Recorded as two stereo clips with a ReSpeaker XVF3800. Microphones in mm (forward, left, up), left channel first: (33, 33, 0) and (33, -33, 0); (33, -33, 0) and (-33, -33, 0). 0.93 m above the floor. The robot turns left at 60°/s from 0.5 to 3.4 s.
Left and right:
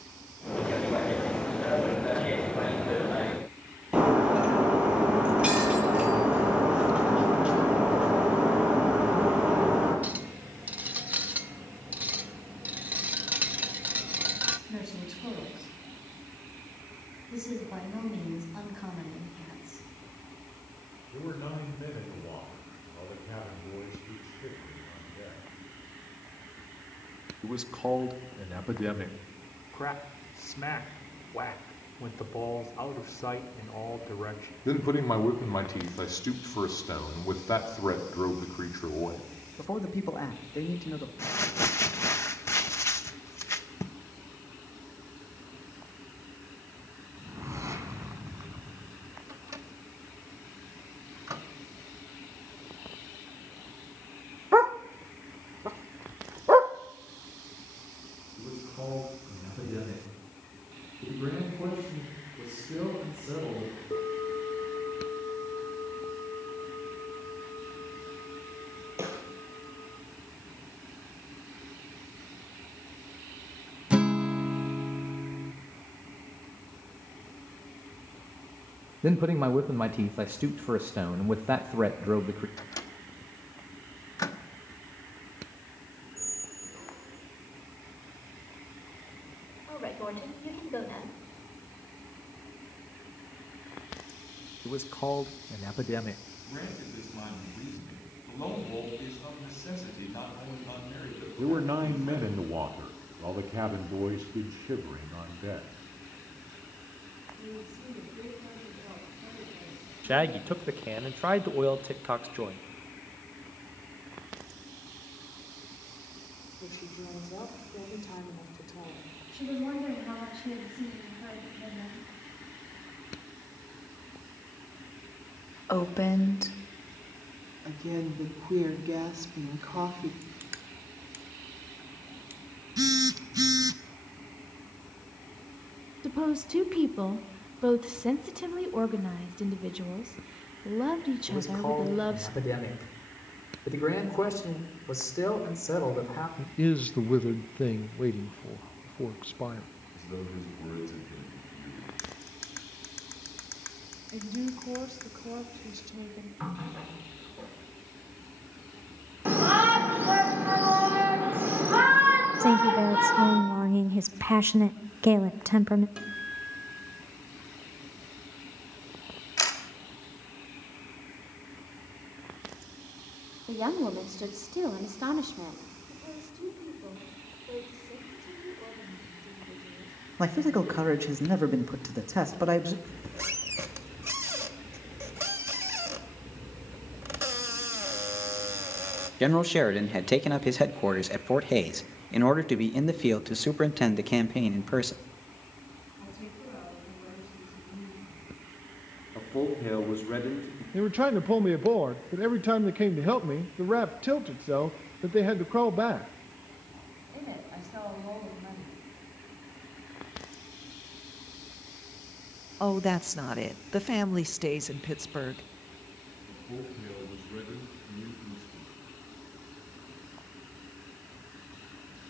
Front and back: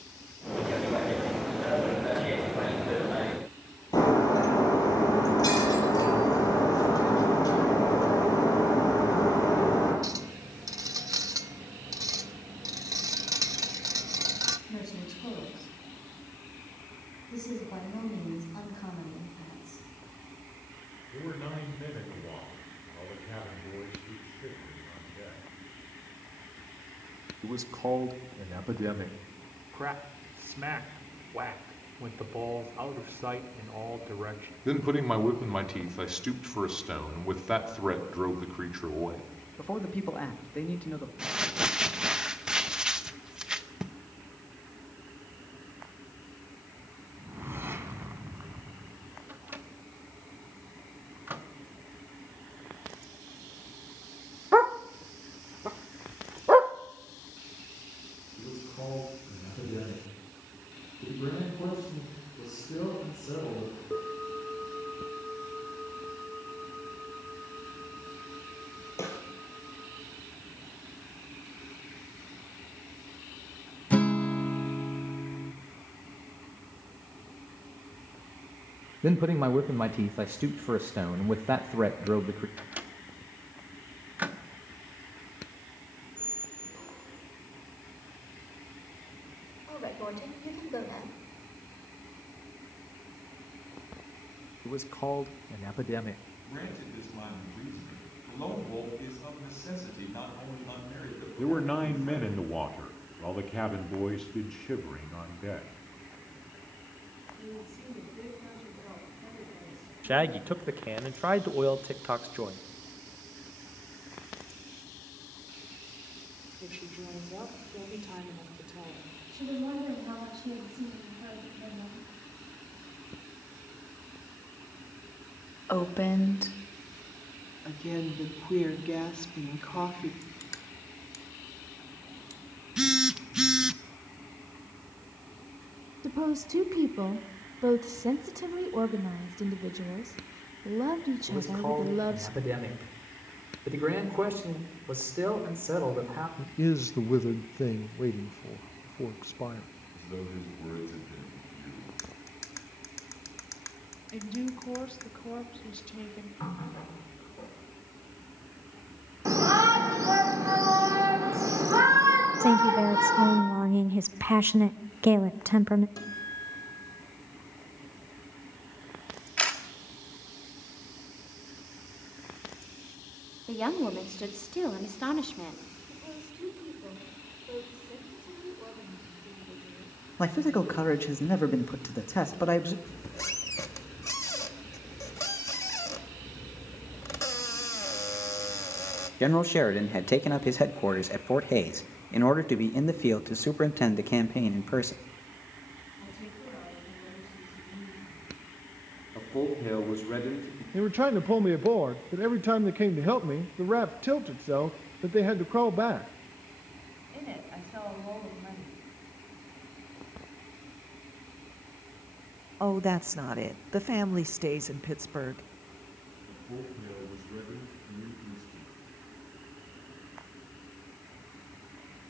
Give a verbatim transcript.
Noting toilet. This is by no means uncommon in cats. They were nine men in the walk, while the cabin boy stood stiffly on deck. It was called an epidemic. Crack, smack, whack went the balls out of sight in all directions. Then putting my whip in my teeth, I stooped for a stone, and with that threat drove the creature away. Before the people act, they need to know the... The grand question was still unsettled. Then putting my whip in my teeth, I stooped for a stone, and with that threat drove the creature. All right, Morton, you can go now. It was called an epidemic. Granted this line of reasoning, the lone wolf is of necessity not only unmarried but... There were nine men in the water, while the cabin boy stood shivering on deck. They had seen a great bunch of elk headed west. Shaggy took the can and tried to oil Tick-Tock's joint. If she joins up, there'll be time enough to tell her. She was wondering how much he had seen and heard at midnight. Opened. Again, the queer gasping coffee. Suppose two people, both sensitively organized individuals, loved each other with a love... It was called an epidemic. But the grand question was still unsettled of how... Is the withered thing waiting for before expiring? As though his words had been confused. In due course, the corpse was taken. Sankey Barrett's own longing, his passionate Gaelic temperament. The young woman stood still in astonishment. Suppose two people, both sensitively organized individuals... My physical courage has never been put to the test, but I... General Sheridan had taken up his headquarters at Fort Hays in order to be in the field to superintend the campaign in person. I'll take her out in order to receive news. A full pail was ready to be... They were trying to pull me aboard, but every time they came to help me, the raft tilted so that they had to crawl back. In it, I saw a roll of money. Oh, that's not it. The family stays in Pittsburgh. A full pail was ready and hoisted.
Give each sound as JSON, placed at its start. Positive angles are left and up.
{"t": 3.9, "sound": "breaking glass", "azimuth_deg": -15, "distance_m": 9.5}
{"t": 10.0, "sound": "a clink", "azimuth_deg": -150, "distance_m": 0.7}
{"t": 14.7, "sound": "a woman speaking", "azimuth_deg": -10, "distance_m": 6.5}
{"t": 21.1, "sound": "a man speaking", "azimuth_deg": 55, "distance_m": 4.0}
{"t": 27.4, "sound": "a man speaking", "azimuth_deg": -165, "distance_m": 2.0}
{"t": 29.7, "sound": "a man speaking", "azimuth_deg": 125, "distance_m": 2.0}
{"t": 34.6, "sound": "a man speaking", "azimuth_deg": 100, "distance_m": 2.5}
{"t": 39.6, "sound": "a man speaking", "azimuth_deg": 65, "distance_m": 1.6}
{"t": 41.2, "sound": "crumpling", "azimuth_deg": 105, "distance_m": 0.9}
{"t": 47.1, "sound": "a whoosh", "azimuth_deg": -125, "distance_m": 2.5}
{"t": 49.3, "sound": "a microwave", "azimuth_deg": -125, "distance_m": 1.2}
{"t": 54.5, "sound": "a dog barking", "azimuth_deg": -120, "distance_m": 0.8}
{"t": 58.4, "sound": "a man speaking", "azimuth_deg": -10, "distance_m": 9.0}
{"t": 63.9, "sound": "a bell", "azimuth_deg": 85, "distance_m": 5.5}
{"t": 69.0, "sound": "a snare drum", "azimuth_deg": -45, "distance_m": 6.0}
{"t": 73.9, "sound": "a guitar", "azimuth_deg": -40, "distance_m": 0.6}
{"t": 79.0, "sound": "a man speaking", "azimuth_deg": -135, "distance_m": 0.9}
{"t": 82.6, "sound": "a microwave", "azimuth_deg": 115, "distance_m": 1.1}
{"t": 86.2, "sound": "a squeak", "azimuth_deg": -70, "distance_m": 1.4}
{"t": 89.7, "sound": "a woman speaking", "azimuth_deg": 35, "distance_m": 4.0}
{"t": 94.7, "sound": "a man speaking", "azimuth_deg": 40, "distance_m": 0.7}
{"t": 96.5, "sound": "a man speaking", "azimuth_deg": 50, "distance_m": 7.0}
{"t": 101.4, "sound": "a man speaking", "azimuth_deg": -80, "distance_m": 1.3}
{"t": 107.4, "sound": "a woman speaking", "azimuth_deg": -90, "distance_m": 8.0}
{"t": 110.0, "sound": "a man speaking", "azimuth_deg": -135, "distance_m": 0.9}
{"t": 116.6, "sound": "a woman speaking", "azimuth_deg": 105, "distance_m": 3.5}
{"t": 119.3, "sound": "a woman speaking", "azimuth_deg": 175, "distance_m": 6.5}
{"t": 125.7, "sound": "a woman speaking", "azimuth_deg": 50, "distance_m": 1.4}
{"t": 127.7, "sound": "a woman speaking", "azimuth_deg": -75, "distance_m": 2.0}
{"t": 130.2, "sound": "crushing", "azimuth_deg": -35, "distance_m": 1.1}
{"t": 132.8, "sound": "a phone buzzing", "azimuth_deg": -100, "distance_m": 0.6}
{"t": 136.0, "sound": "a woman speaking", "azimuth_deg": -165, "distance_m": 1.2}
{"t": 141.3, "sound": "a man speaking", "azimuth_deg": 125, "distance_m": 3.0}
{"t": 146.4, "sound": "a man speaking", "azimuth_deg": 25, "distance_m": 0.6}
{"t": 149.9, "sound": "a man speaking", "azimuth_deg": 55, "distance_m": 6.0}
{"t": 152.0, "sound": "cutlery clinking", "azimuth_deg": 40, "distance_m": 1.2}
{"t": 154.1, "sound": "a woman speaking", "azimuth_deg": -70, "distance_m": 2.0}
{"t": 156.4, "sound": "a running tap", "azimuth_deg": -15, "distance_m": 2.0}
{"t": 159.2, "sound": "a shout", "azimuth_deg": -145, "distance_m": 3.5}
{"t": 162.4, "sound": "a woman speaking", "azimuth_deg": -130, "distance_m": 0.7}
{"t": 166.0, "sound": "a guitar", "azimuth_deg": -15, "distance_m": 2.5}
{"t": 169.4, "sound": "a camera shutter", "azimuth_deg": 70, "distance_m": 2.0}
{"t": 173.5, "sound": "a woman speaking", "azimuth_deg": -75, "distance_m": 1.8}
{"t": 175.9, "sound": "a woman speaking", "azimuth_deg": -105, "distance_m": 3.5}
{"t": 180.2, "sound": "a man speaking", "azimuth_deg": -50, "distance_m": 1.4}
{"t": 182.8, "sound": "a squeak", "azimuth_deg": -40, "distance_m": 1.2}
{"t": 189.2, "sound": "a man speaking", "azimuth_deg": 5, "distance_m": 0.9}
{"t": 196.0, "sound": "a woman speaking", "azimuth_deg": 45, "distance_m": 9.0}
{"t": 199.2, "sound": "a man speaking", "azimuth_deg": 40, "distance_m": 2.5}
{"t": 200.7, "sound": "a man speaking", "azimuth_deg": -140, "distance_m": 0.5}
{"t": 207.1, "sound": "a woman speaking", "azimuth_deg": -115, "distance_m": 4.5}
{"t": 212.6, "sound": "a woman speaking", "azimuth_deg": 180, "distance_m": 0.5}
{"t": 216.3, "sound": "a man speaking", "azimuth_deg": 165, "distance_m": 6.5}